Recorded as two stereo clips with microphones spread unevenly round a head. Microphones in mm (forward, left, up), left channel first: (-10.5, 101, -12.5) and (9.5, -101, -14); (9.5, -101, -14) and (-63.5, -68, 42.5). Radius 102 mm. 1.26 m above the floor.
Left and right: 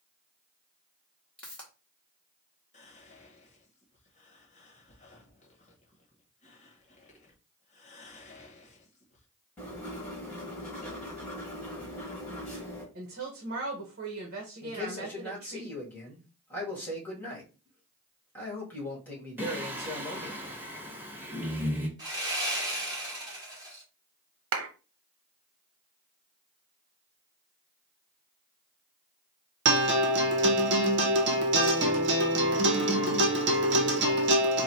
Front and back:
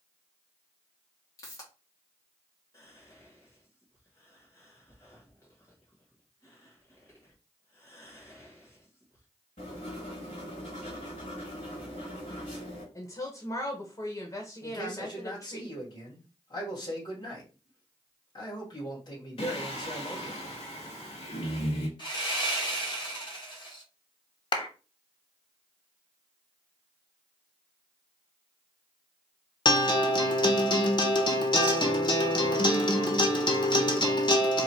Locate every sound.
1.4 s a pop: 10° left, 1.4 m
2.7 s whispering: 35° left, 1.3 m
9.6 s writing: 15° left, 2.5 m
12.9 s a woman speaking: 40° right, 1.2 m
14.6 s a man speaking: 15° left, 2 m
19.4 s singing: 15° right, 1.0 m
22.0 s sawing: 15° right, 2 m
24.5 s a clap: 60° right, 1.1 m
29.6 s a guitar: 45° right, 1.0 m